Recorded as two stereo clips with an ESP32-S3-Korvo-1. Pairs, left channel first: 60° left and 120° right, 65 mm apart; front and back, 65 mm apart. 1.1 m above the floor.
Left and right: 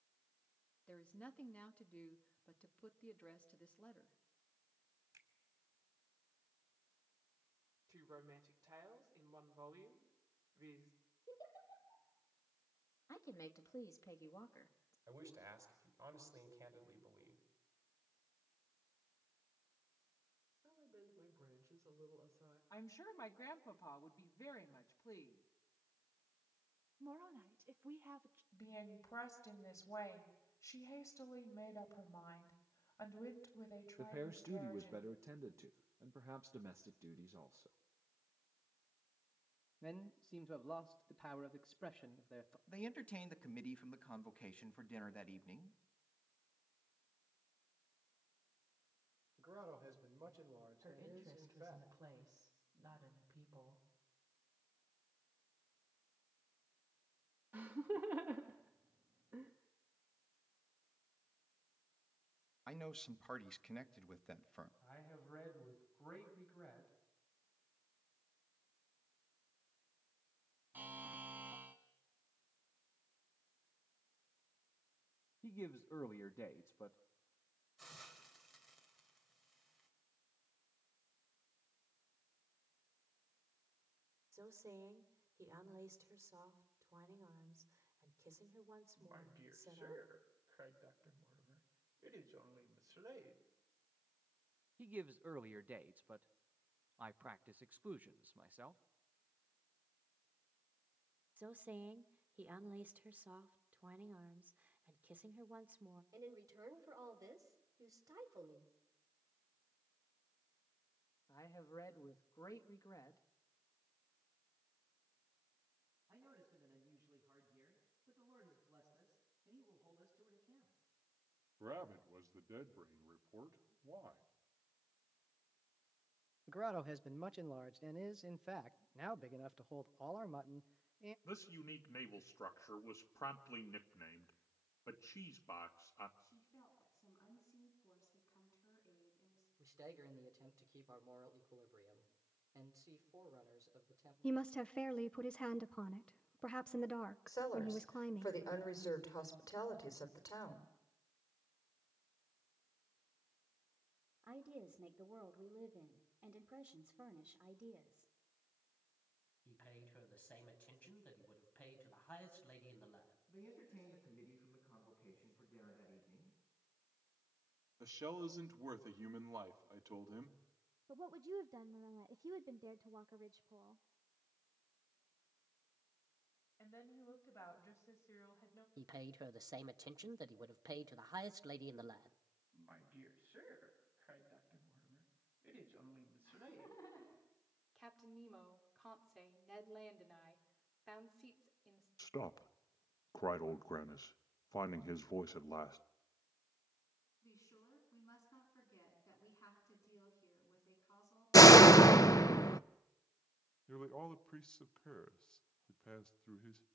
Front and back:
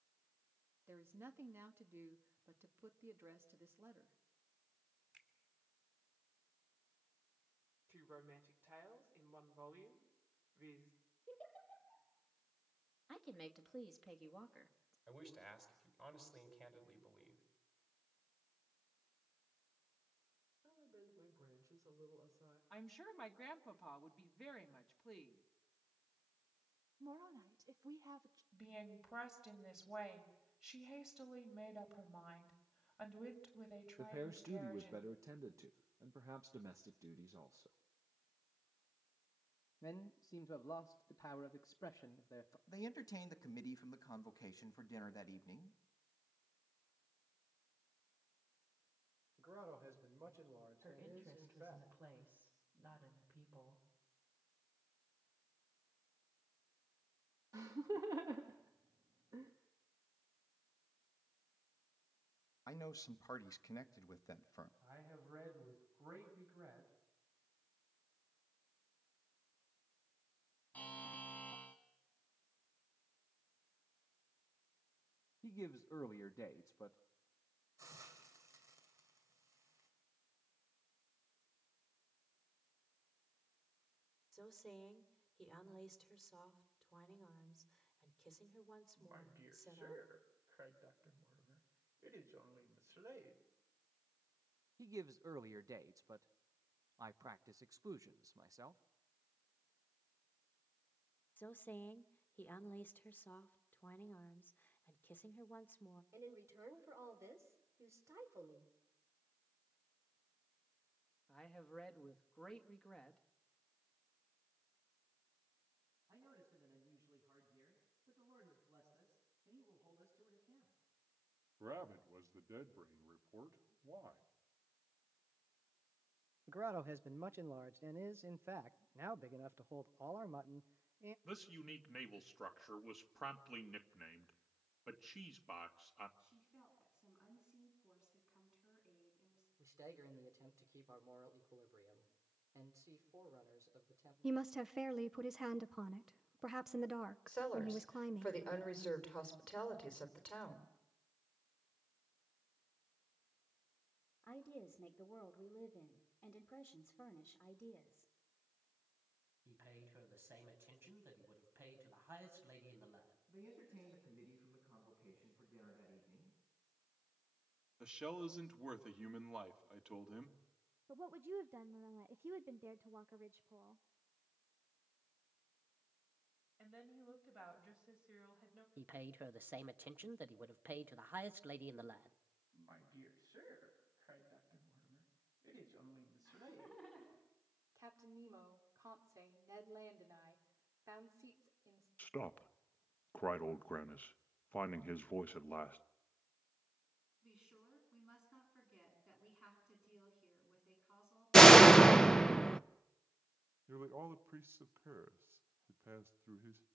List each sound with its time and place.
0.9 s a woman speaking: 130° left, 1.7 m
5.1 s a finger snap: 105° right, 6 m
7.9 s a woman speaking: 125° right, 4.5 m
11.3 s a giggle: 75° left, 6.5 m
13.1 s a woman speaking: 90° left, 2 m
15.1 s a man speaking: 95° right, 5.5 m
20.6 s a woman speaking: 155° right, 3.5 m
22.7 s a woman speaking: 85° left, 1.7 m
27.0 s a woman speaking: 170° right, 1.7 m
28.5 s a woman speaking: 95° left, 5 m
34.0 s a man speaking: 155° right, 1.1 m
39.8 s a man speaking: 25° right, 0.8 m
42.7 s a man speaking: 10° right, 1.1 m
49.4 s a man speaking: 140° right, 5.5 m
50.8 s a woman speaking: 135° right, 5.5 m
57.5 s laughter: 175° right, 1.7 m
62.7 s a man speaking: 20° right, 1.1 m
64.8 s a man speaking: 135° left, 7 m
70.7 s a buzzer: 65° right, 2 m
75.4 s a man speaking: 35° left, 0.8 m
77.8 s a hiss: 150° left, 3 m
84.3 s a woman speaking: 90° right, 3 m
89.0 s a man speaking: 140° right, 3.5 m
94.8 s a man speaking: straight behind, 0.7 m
101.4 s a woman speaking: 60° right, 1.3 m
106.1 s a woman speaking: 140° right, 4 m
111.3 s a man speaking: 80° left, 1.6 m
116.1 s a man speaking: 165° right, 7.5 m
121.6 s a man speaking: 150° right, 1.6 m
126.5 s a man speaking: 160° left, 0.7 m
131.2 s a man speaking: 90° left, 1.9 m
136.2 s a woman speaking: 100° left, 9.5 m
139.6 s a man speaking: 145° right, 3.5 m
144.2 s a woman speaking: 110° left, 0.7 m
147.3 s a woman speaking: 80° left, 4 m
154.2 s a woman speaking: 75° right, 1.8 m
159.4 s a man speaking: 125° left, 6 m
163.3 s a man speaking: 125° left, 9 m
167.8 s a man speaking: 105° right, 2 m
170.9 s a woman speaking: 130° right, 0.6 m
176.6 s a woman speaking: 105° left, 6.5 m
178.8 s a man speaking: 125° right, 1.1 m
182.5 s a man speaking: straight behind, 6 m
186.2 s laughter: 90° left, 8 m
187.8 s a woman speaking: 150° left, 3.5 m
192.0 s a man speaking: 65° left, 0.8 m
197.2 s a woman speaking: 100° left, 9.5 m
201.3 s a door slam: 80° left, 0.6 m
203.7 s a man speaking: 135° left, 1.0 m